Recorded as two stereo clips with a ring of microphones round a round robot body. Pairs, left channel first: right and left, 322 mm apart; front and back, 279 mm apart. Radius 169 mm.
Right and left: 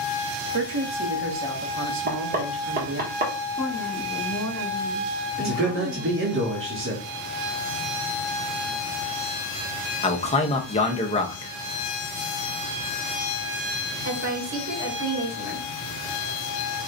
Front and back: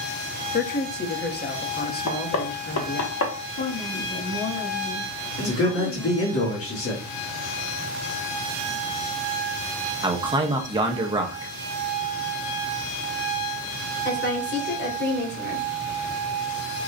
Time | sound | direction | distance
0.5 | a woman speaking | 50° left | 1.2 m
2.1 | knocking | 25° left | 1.3 m
3.6 | a woman speaking | 10° right | 1.6 m
5.4 | a man speaking | 40° left | 1.6 m
10.0 | a man speaking | 130° right | 0.7 m
14.1 | a woman speaking | 50° left | 2.5 m